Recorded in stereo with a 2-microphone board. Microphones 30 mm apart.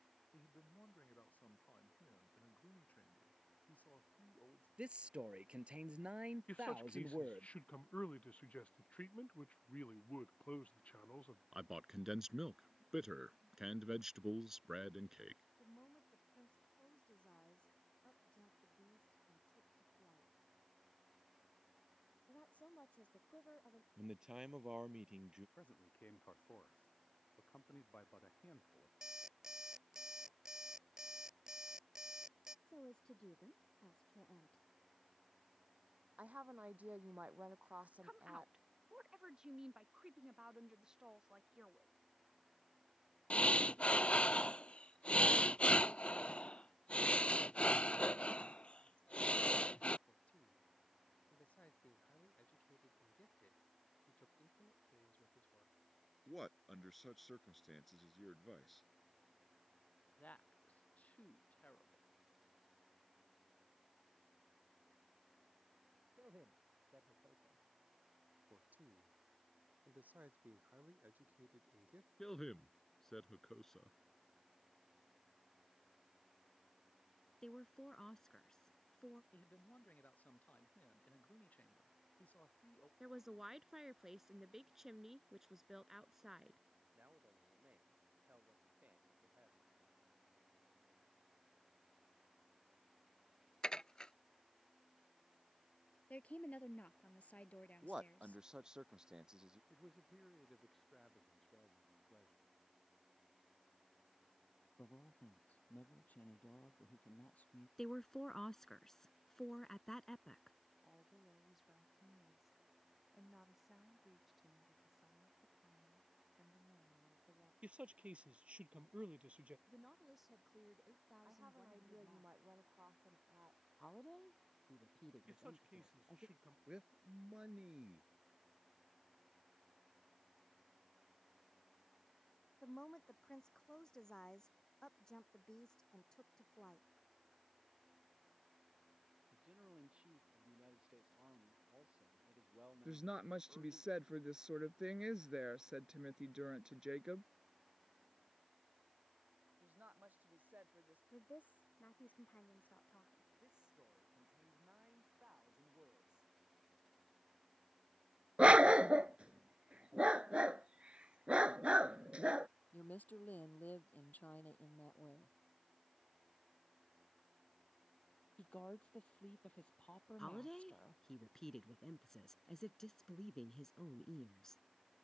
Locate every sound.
0.3 s a man speaking: 65° left (ahead or behind)
4.8 s a man speaking: 35° right (ahead or behind)
6.5 s a man speaking: 40° left (ahead or behind)
11.5 s a man speaking: 15° right (ahead or behind)
15.6 s a woman speaking: 35° left (ahead or behind)
22.3 s a woman speaking: 50° left (ahead or behind)
24.0 s a man speaking: 20° right (ahead or behind)
25.6 s a man speaking: 65° left (ahead or behind)
29.0 s an alarm clock: 20° right (ahead or behind)
32.6 s a woman speaking: 35° left (ahead or behind)
36.2 s a woman speaking: 55° right (ahead or behind)
38.0 s a woman speaking: 30° right (ahead or behind)
43.3 s breathing: 50° left (ahead or behind)
50.1 s a man speaking: 55° left (ahead or behind)
56.3 s a man speaking: 5° left (ahead or behind)
60.2 s a woman speaking: 60° left (ahead or behind)
66.2 s a man speaking: 55° right (ahead or behind)
68.5 s a man speaking: 75° right (ahead or behind)
72.2 s a man speaking: 10° left (ahead or behind)
77.4 s a woman speaking: 20° left (ahead or behind)
79.3 s a man speaking: 60° left (ahead or behind)
83.0 s a woman speaking: 10° right (ahead or behind)
86.8 s a man speaking: 70° right (ahead or behind)
93.6 s dishes clattering: 25° left (ahead or behind)
96.1 s a woman speaking: 55° left (ahead or behind)
97.8 s a man speaking: 20° right (ahead or behind)
99.7 s a man speaking: 10° left (ahead or behind)
104.8 s a man speaking: 60° left (ahead or behind)
107.8 s a woman speaking: 15° left (ahead or behind)
110.8 s a woman speaking: 10° right (ahead or behind)
117.6 s a man speaking: 50° right (ahead or behind)
119.7 s a woman speaking: 5° right (ahead or behind)
121.2 s a woman speaking: 55° right (ahead or behind)
123.8 s a woman speaking: 15° left (ahead or behind)
125.3 s a man speaking: 30° right (ahead or behind)
126.7 s a man speaking: 30° right (ahead or behind)
132.6 s a woman speaking: 20° left (ahead or behind)
139.3 s a man speaking: 40° right (ahead or behind)
142.8 s a woman speaking: 20° right (ahead or behind)
149.6 s a woman speaking: 75° right (ahead or behind)
151.1 s a woman speaking: 75° left (ahead or behind)
153.4 s a man speaking: 35° right (ahead or behind)
158.4 s a dog barking: 45° right (ahead or behind)
162.7 s a woman speaking: 70° left (ahead or behind)
168.4 s a woman speaking: 40° left (ahead or behind)
170.2 s a woman speaking: 15° left (ahead or behind)